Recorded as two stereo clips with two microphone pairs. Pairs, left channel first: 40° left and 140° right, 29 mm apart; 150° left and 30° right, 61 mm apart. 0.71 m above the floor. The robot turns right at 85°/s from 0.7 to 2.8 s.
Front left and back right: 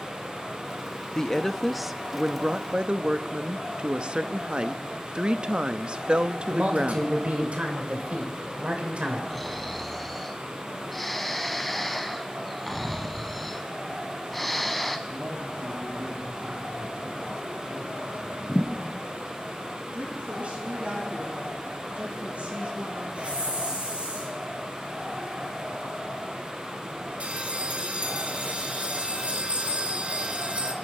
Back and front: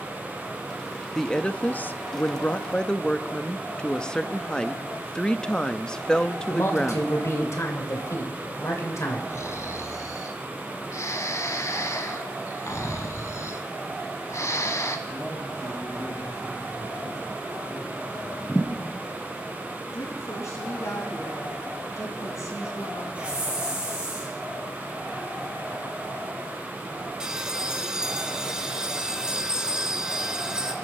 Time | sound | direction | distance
1.1 | a woman speaking | 75° left | 0.5 m
6.5 | a man speaking | 170° right | 2.5 m
9.3 | snoring | 125° left | 1.0 m
15.1 | a man speaking | 155° right | 7.5 m
18.5 | a thud | 75° left | 3 m
19.9 | a woman speaking | 170° right | 5.5 m
23.1 | a hiss | 100° right | 9 m
27.2 | a bell | 105° right | 1.3 m